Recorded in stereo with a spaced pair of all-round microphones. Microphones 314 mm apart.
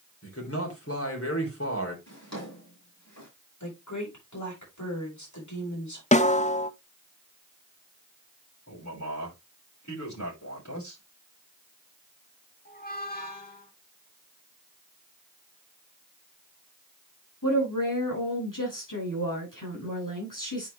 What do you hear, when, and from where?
0.2 s a man speaking: 45° left (ahead or behind), 4 m
2.1 s a drawer: 55° left (ahead or behind), 5.5 m
3.6 s a woman speaking: 65° left (ahead or behind), 6.5 m
6.1 s a snare drum: 20° left (ahead or behind), 0.7 m
8.7 s a man speaking: 60° left (ahead or behind), 7 m
12.7 s a squeak: 30° left (ahead or behind), 1.7 m
17.4 s a woman speaking: 85° left, 7 m